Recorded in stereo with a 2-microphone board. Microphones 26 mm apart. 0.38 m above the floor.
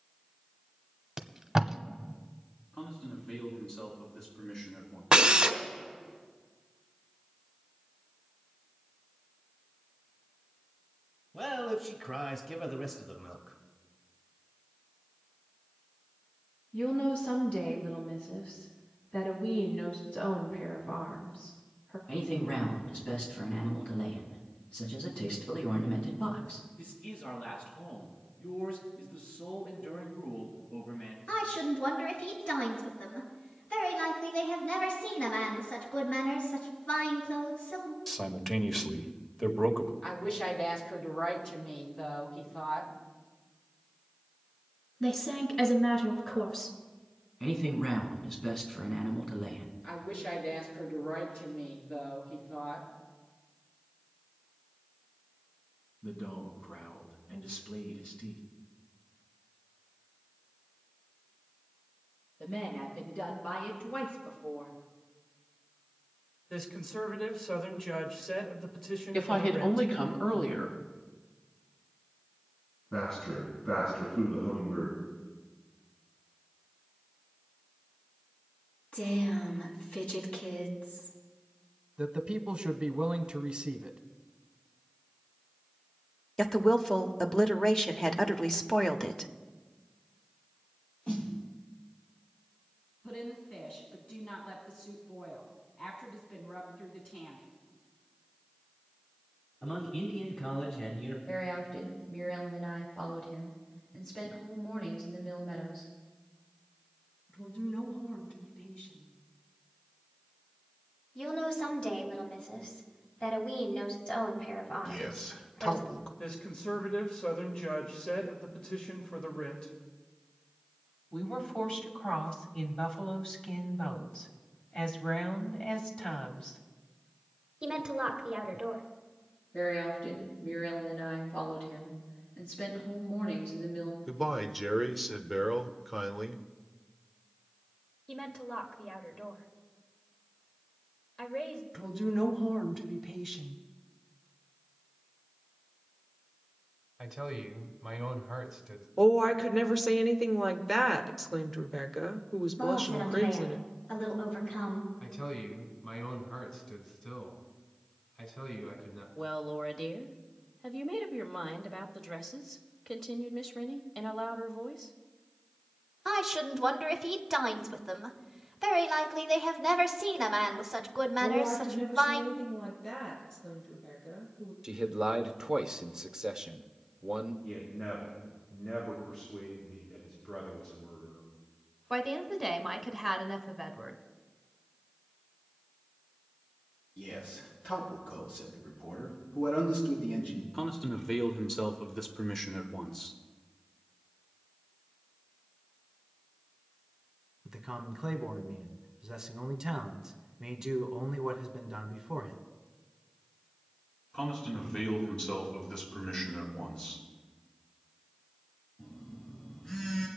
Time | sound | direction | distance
1.2 | tape being pulled | 10° right (ahead or behind) | 0.9 m
2.7 | a man speaking | 35° left (ahead or behind) | 2.5 m
5.1 | a drill | 35° right (ahead or behind) | 1.3 m
11.3 | a man speaking | 10° left (ahead or behind) | 1.3 m
16.7 | a woman speaking | 65° left (ahead or behind) | 2.5 m
22.1 | a man speaking | 65° left (ahead or behind) | 3 m
26.8 | a man speaking | 75° left (ahead or behind) | 5.5 m
31.3 | a woman speaking | 60° left (ahead or behind) | 5 m
38.1 | a man speaking | 10° left (ahead or behind) | 1.2 m
40.0 | a woman speaking | 50° left (ahead or behind) | 3.5 m
45.0 | a woman speaking | 25° left (ahead or behind) | 3.5 m
47.4 | a man speaking | 30° left (ahead or behind) | 4 m
49.8 | a woman speaking | 75° left (ahead or behind) | 5.5 m
56.0 | a man speaking | 65° left (ahead or behind) | 3 m
62.4 | a woman speaking | 70° left (ahead or behind) | 5 m
66.5 | a woman speaking | 30° left (ahead or behind) | 1.8 m
69.1 | a woman speaking | 60° left (ahead or behind) | 2 m
72.9 | a man speaking | 35° left (ahead or behind) | 5 m
78.9 | a woman speaking | 65° left (ahead or behind) | 3.5 m
82.0 | a man speaking | 35° right (ahead or behind) | 0.9 m
86.4 | a woman speaking | 25° left (ahead or behind) | 0.8 m
91.1 | a snare drum | 60° left (ahead or behind) | 5.5 m
93.0 | a woman speaking | 60° left (ahead or behind) | 2.5 m
99.6 | a man speaking | 50° left (ahead or behind) | 2.5 m
101.3 | a woman speaking | 40° left (ahead or behind) | 2.5 m
107.3 | a woman speaking | 50° left (ahead or behind) | 6 m
111.2 | a woman speaking | 55° left (ahead or behind) | 3 m
114.8 | a man speaking | 30° left (ahead or behind) | 1.6 m
116.2 | a woman speaking | 45° left (ahead or behind) | 1.2 m
121.1 | a woman speaking | 45° left (ahead or behind) | 1.9 m
127.6 | a woman speaking | 35° right (ahead or behind) | 1.8 m
129.5 | a woman speaking | 80° left | 5.5 m
134.1 | a man speaking | 5° left (ahead or behind) | 0.9 m
138.1 | a woman speaking | 35° left (ahead or behind) | 1.7 m
141.7 | a woman speaking | 10° left (ahead or behind) | 1.5 m
147.0 | a man speaking | 5° right (ahead or behind) | 1.8 m
149.0 | a woman speaking | 5° left (ahead or behind) | 0.8 m
152.6 | a woman speaking | 75° left (ahead or behind) | 5.5 m
155.0 | a man speaking | 40° left (ahead or behind) | 3 m
159.2 | a woman speaking | 10° left (ahead or behind) | 1.4 m
166.1 | a woman speaking | 5° right (ahead or behind) | 1.1 m
171.2 | a woman speaking | 25° left (ahead or behind) | 5.5 m
174.6 | a man speaking | 15° right (ahead or behind) | 0.9 m
177.4 | a man speaking | 50° left (ahead or behind) | 4 m
181.9 | a woman speaking | centre (ahead or behind) | 1.2 m
187.0 | a man speaking | 80° left | 5 m
190.5 | a man speaking | 20° left (ahead or behind) | 0.9 m
197.4 | a man speaking | 20° right (ahead or behind) | 1.1 m
204.1 | a man speaking | 50° left (ahead or behind) | 4.5 m
208.8 | a phone buzzing | 40° left (ahead or behind) | 5 m